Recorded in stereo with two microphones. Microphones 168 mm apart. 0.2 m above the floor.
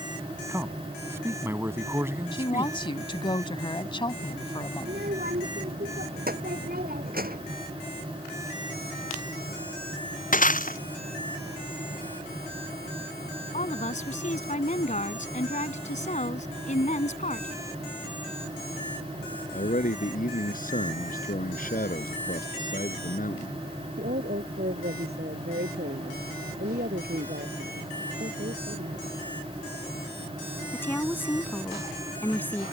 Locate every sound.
0.5 s a man speaking: 15° right (ahead or behind)
2.3 s a woman speaking: 30° left (ahead or behind)
4.8 s a child speaking: 60° right (ahead or behind)
10.3 s breaking glass: 50° left (ahead or behind)
13.5 s a woman speaking: 45° left (ahead or behind)
19.5 s a man speaking: 55° left (ahead or behind)
24.0 s a woman speaking: 75° right (ahead or behind)
30.7 s a woman speaking: 10° left (ahead or behind)